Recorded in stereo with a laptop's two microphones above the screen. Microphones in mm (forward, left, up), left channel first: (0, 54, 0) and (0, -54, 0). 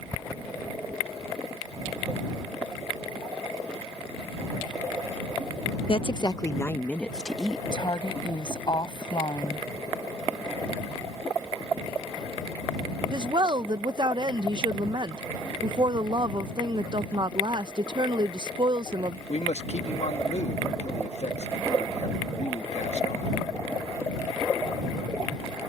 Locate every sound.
5.9 s a woman speaking: 55° left (ahead or behind); by 7.6 s centre (ahead or behind)
7.7 s a woman speaking: 40° left (ahead or behind)
13.1 s a woman speaking: 45° right (ahead or behind)
19.3 s a man speaking: 70° left (ahead or behind)